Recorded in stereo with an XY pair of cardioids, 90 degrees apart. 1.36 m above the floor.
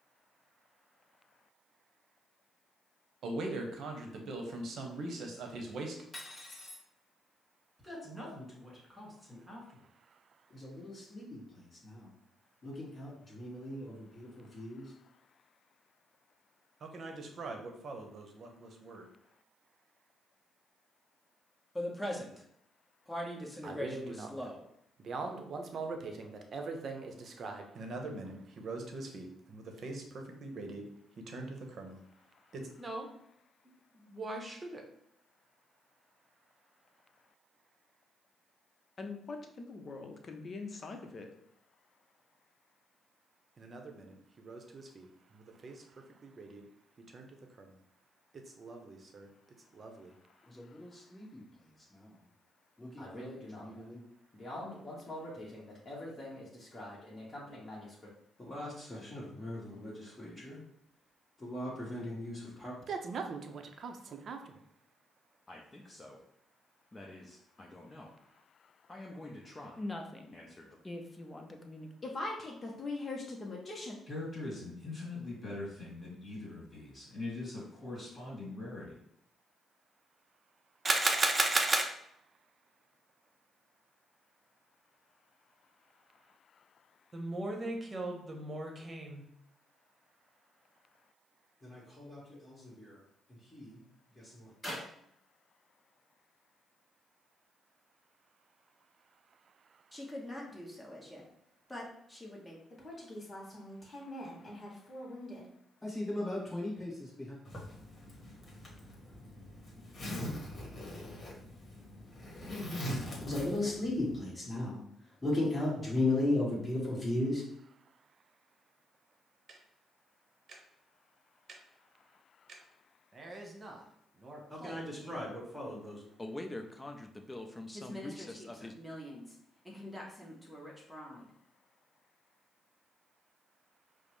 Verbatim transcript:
A waiter conjured the bill from some recess of his waistcoat. That's nothing to what it costs him afterward. There's a little sleeping place now, looking out dreamily over beautiful views. How can I describe what followed those luckless words? For the present, party disintegration was slow. Beyond once more repeating that everything is described. In another minute, he rose to his feet, and with a face perfectly radiant, he turned to the colonel. It's... No. Why should it? And what in the world could be inside of it? In another minute, he rose to his feet, and with a face perfectly radiant, he turned to the colonel. It's lovely, sir. It's lovely. There's a little sleepy place now. Looking I really do not know. Beyond once more repeating that everything is described in the accompanying manuscript. The last session of the Maryland legislature, the law preventing the use of power... That's nothing to what it costs him afterward. I think so. That is, I don't know. I am going to try. Nothing. Answered the... If you want to communicate... If I take the three hairs to the magician... Character is an infinitely better thing than either of these, and it is of corresponding rarity. The more they killed, the more came. Then I called out to Elzevir, and he, guessing what... She could not do so as yet, but she would make... The Portuguese lost only ten men and had four wounded. I see them about twenty paces behind. It's a little sleeping place now, looking out dreamily over beautiful views. There is not, nor... How can I describe what followed those... A waiter conjured the bill from his some recess of his... millions and conducts him to a rich bride.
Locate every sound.
3.2 s a man speaking: 70° right, 0.8 m
6.1 s cutlery clinking: 40° left, 1.5 m
7.8 s a woman speaking: 5° right, 2 m
10.5 s a man speaking: 40° left, 1.9 m
16.8 s a man speaking: 55° right, 0.8 m
21.8 s a man speaking: 10° left, 1.0 m
23.6 s a man speaking: 55° right, 0.7 m
27.8 s a man speaking: 60° right, 0.8 m
32.8 s a woman speaking: 30° right, 0.8 m
39.0 s a woman speaking: 45° left, 0.6 m
43.6 s a man speaking: 45° right, 0.7 m
50.4 s a man speaking: 15° left, 1.5 m
53.0 s a man speaking: 25° left, 1.1 m
58.4 s a man speaking: 20° left, 1.3 m
62.8 s a woman speaking: 60° right, 0.5 m
65.5 s a man speaking: 20° left, 0.6 m
69.8 s a woman speaking: 20° left, 0.7 m
72.0 s a woman speaking: 30° left, 0.6 m
74.1 s a man speaking: 35° left, 2 m
80.8 s a camera shutter: 30° right, 0.5 m
87.1 s a woman speaking: 30° right, 1.0 m
91.6 s a man speaking: 20° left, 1.5 m
94.6 s a clap: 5° left, 1.8 m
99.9 s a woman speaking: 10° left, 1.0 m
102.7 s a woman speaking: 30° left, 2 m
105.8 s a man speaking: 15° left, 2 m
107.5 s a zipper: 35° left, 1.5 m
113.2 s a man speaking: 10° left, 1.6 m
119.5 s ticking: 60° right, 0.8 m
123.1 s a man speaking: 35° right, 1.0 m
124.5 s a man speaking: 5° left, 1.5 m
126.2 s a man speaking: 15° left, 0.6 m
127.7 s a woman speaking: 5° right, 0.9 m